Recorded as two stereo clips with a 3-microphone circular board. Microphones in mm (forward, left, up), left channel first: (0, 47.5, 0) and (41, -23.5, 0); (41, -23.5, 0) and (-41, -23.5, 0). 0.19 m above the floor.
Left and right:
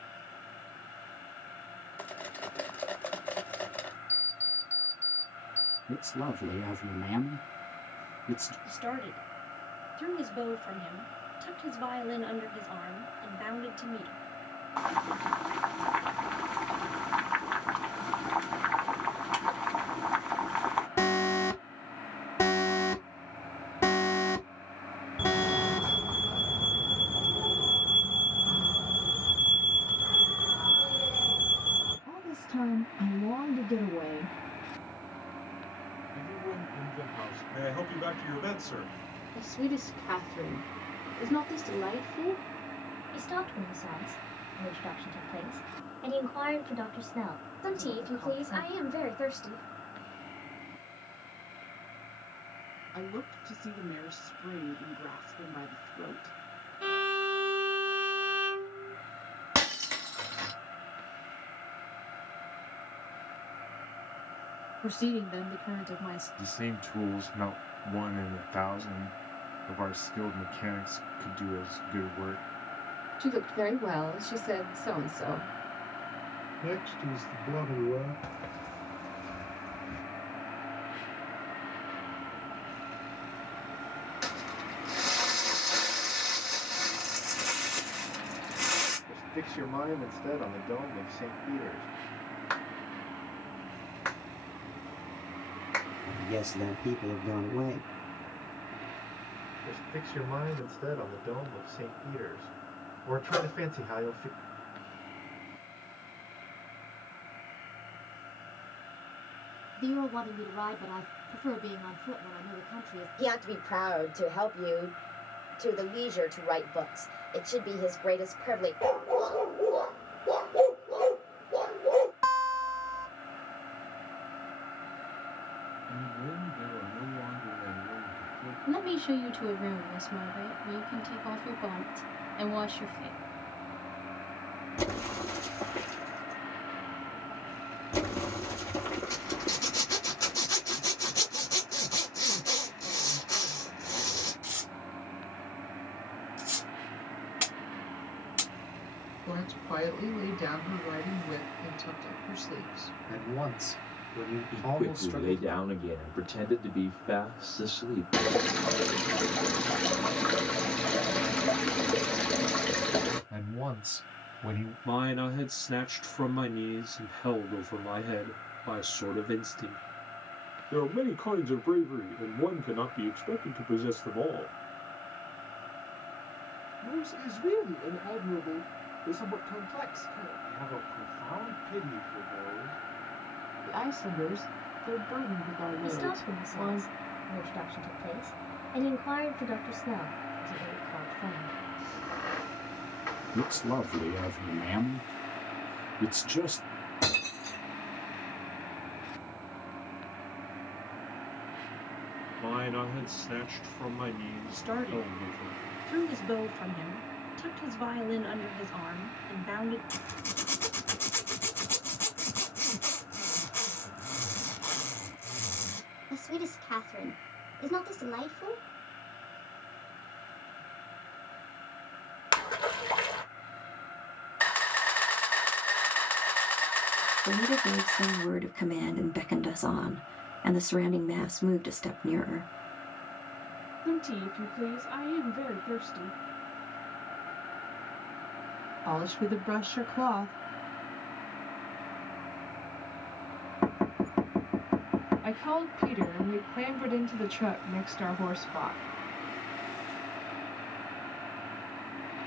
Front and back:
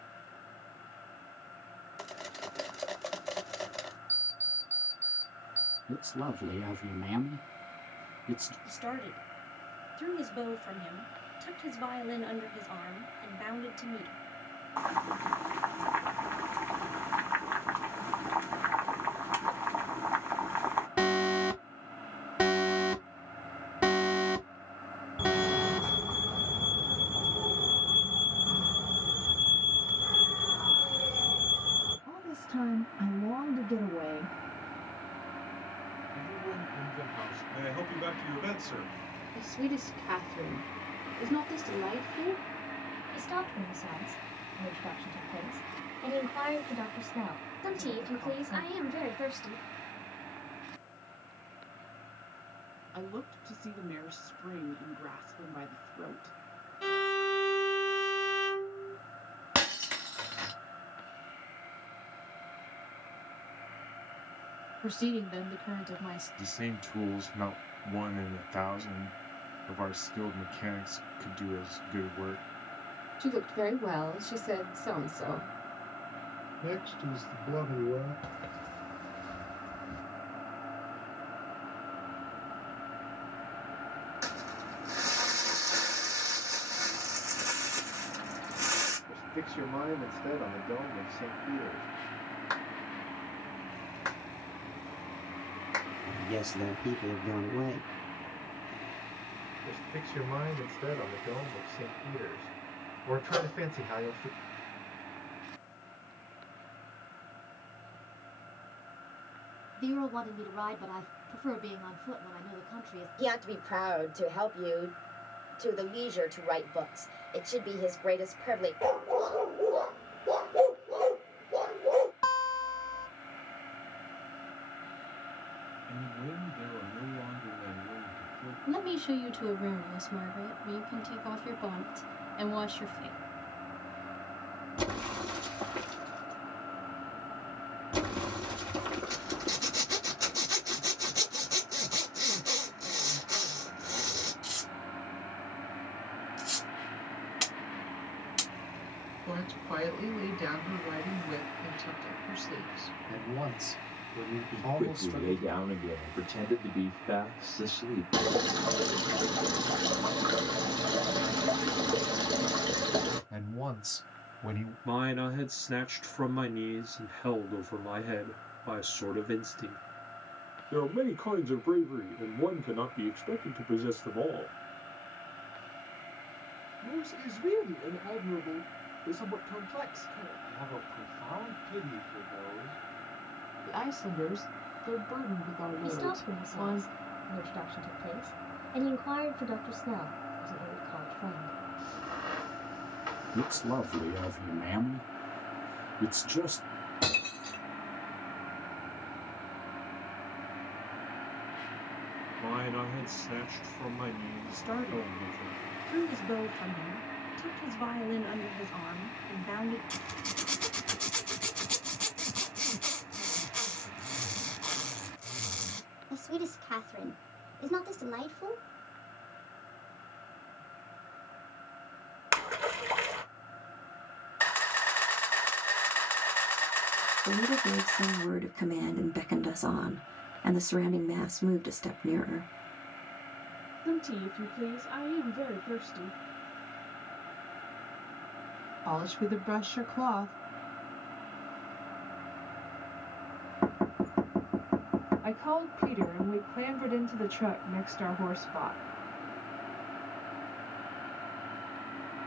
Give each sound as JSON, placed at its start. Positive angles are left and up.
{"t": 2.0, "sound": "cutlery clinking", "azimuth_deg": 85, "distance_m": 0.6}
{"t": 4.1, "sound": "an alarm clock", "azimuth_deg": -115, "distance_m": 0.9}
{"t": 5.9, "sound": "a man speaking", "azimuth_deg": 135, "distance_m": 1.2}
{"t": 8.7, "sound": "a woman speaking", "azimuth_deg": -100, "distance_m": 1.2}
{"t": 14.8, "sound": "boiling", "azimuth_deg": -135, "distance_m": 1.0}
{"t": 21.0, "sound": "an alarm", "azimuth_deg": 120, "distance_m": 0.8}
{"t": 25.2, "sound": "a fire alarm", "azimuth_deg": -130, "distance_m": 2.5}
{"t": 32.1, "sound": "a woman speaking", "azimuth_deg": 115, "distance_m": 1.7}
{"t": 36.1, "sound": "a man speaking", "azimuth_deg": 65, "distance_m": 1.4}
{"t": 37.5, "sound": "a man speaking", "azimuth_deg": 165, "distance_m": 2.5}
{"t": 39.4, "sound": "a woman speaking", "azimuth_deg": 180, "distance_m": 2.5}
{"t": 43.1, "sound": "a woman speaking", "azimuth_deg": -120, "distance_m": 1.5}
{"t": 47.6, "sound": "a woman speaking", "azimuth_deg": 165, "distance_m": 2.5}
{"t": 52.9, "sound": "a woman speaking", "azimuth_deg": 135, "distance_m": 1.7}
{"t": 56.8, "sound": "a violin", "azimuth_deg": -100, "distance_m": 1.0}
{"t": 59.5, "sound": "breaking glass", "azimuth_deg": -115, "distance_m": 1.3}
{"t": 64.8, "sound": "a woman speaking", "azimuth_deg": 110, "distance_m": 1.1}
{"t": 66.4, "sound": "a man speaking", "azimuth_deg": 125, "distance_m": 1.0}
{"t": 73.2, "sound": "a woman speaking", "azimuth_deg": -120, "distance_m": 1.2}
{"t": 76.6, "sound": "a man speaking", "azimuth_deg": 180, "distance_m": 2.5}
{"t": 78.2, "sound": "footsteps", "azimuth_deg": 180, "distance_m": 1.0}
{"t": 84.2, "sound": "crumpling", "azimuth_deg": -145, "distance_m": 1.6}
{"t": 89.1, "sound": "a man speaking", "azimuth_deg": 180, "distance_m": 2.0}
{"t": 92.5, "sound": "a clap", "azimuth_deg": -170, "distance_m": 1.9}
{"t": 96.1, "sound": "a man speaking", "azimuth_deg": -80, "distance_m": 1.2}
{"t": 99.7, "sound": "a man speaking", "azimuth_deg": -125, "distance_m": 1.8}
{"t": 103.3, "sound": "a microwave", "azimuth_deg": 180, "distance_m": 2.5}
{"t": 109.8, "sound": "a woman speaking", "azimuth_deg": 95, "distance_m": 1.4}
{"t": 113.2, "sound": "a woman speaking", "azimuth_deg": 150, "distance_m": 2.0}
{"t": 118.8, "sound": "a dog barking", "azimuth_deg": 140, "distance_m": 1.5}
{"t": 122.2, "sound": "a guitar", "azimuth_deg": -15, "distance_m": 0.5}
{"t": 125.9, "sound": "a man speaking", "azimuth_deg": -170, "distance_m": 2.5}
{"t": 128.7, "sound": "a woman speaking", "azimuth_deg": -115, "distance_m": 1.2}
{"t": 134.8, "sound": "an explosion", "azimuth_deg": 180, "distance_m": 2.0}
{"t": 139.1, "sound": "a zipper", "azimuth_deg": 155, "distance_m": 1.9}
{"t": 144.4, "sound": "tearing paper", "azimuth_deg": -95, "distance_m": 1.5}
{"t": 149.3, "sound": "a woman speaking", "azimuth_deg": 135, "distance_m": 1.6}
{"t": 153.1, "sound": "a man speaking", "azimuth_deg": 180, "distance_m": 2.5}
{"t": 154.5, "sound": "a man speaking", "azimuth_deg": -155, "distance_m": 1.9}
{"t": 158.1, "sound": "dripping", "azimuth_deg": -165, "distance_m": 0.7}
{"t": 163.3, "sound": "a man speaking", "azimuth_deg": -75, "distance_m": 1.0}
{"t": 164.8, "sound": "a man speaking", "azimuth_deg": 130, "distance_m": 1.8}
{"t": 170.7, "sound": "a man speaking", "azimuth_deg": 160, "distance_m": 1.2}
{"t": 176.8, "sound": "a man speaking", "azimuth_deg": 165, "distance_m": 1.9}
{"t": 180.4, "sound": "a man speaking", "azimuth_deg": 175, "distance_m": 2.5}
{"t": 183.7, "sound": "a woman speaking", "azimuth_deg": -90, "distance_m": 1.3}
{"t": 185.8, "sound": "a woman speaking", "azimuth_deg": 180, "distance_m": 2.5}
{"t": 191.8, "sound": "a crack", "azimuth_deg": 175, "distance_m": 2.5}
{"t": 193.3, "sound": "a man speaking", "azimuth_deg": 175, "distance_m": 1.1}
{"t": 197.0, "sound": "breaking glass", "azimuth_deg": 170, "distance_m": 2.0}
{"t": 202.4, "sound": "a man speaking", "azimuth_deg": -130, "distance_m": 1.5}
{"t": 204.5, "sound": "a woman speaking", "azimuth_deg": -30, "distance_m": 1.1}
{"t": 209.9, "sound": "a zipper", "azimuth_deg": 70, "distance_m": 0.7}
{"t": 216.1, "sound": "a woman speaking", "azimuth_deg": 145, "distance_m": 1.8}
{"t": 222.3, "sound": "a splash", "azimuth_deg": 125, "distance_m": 1.1}
{"t": 224.4, "sound": "a camera shutter", "azimuth_deg": 60, "distance_m": 0.8}
{"t": 227.2, "sound": "a woman speaking", "azimuth_deg": -170, "distance_m": 1.7}
{"t": 233.8, "sound": "a woman speaking", "azimuth_deg": -160, "distance_m": 1.4}
{"t": 238.8, "sound": "a woman speaking", "azimuth_deg": -120, "distance_m": 1.6}
{"t": 243.6, "sound": "knocking", "azimuth_deg": -150, "distance_m": 1.2}
{"t": 245.2, "sound": "a woman speaking", "azimuth_deg": -140, "distance_m": 1.4}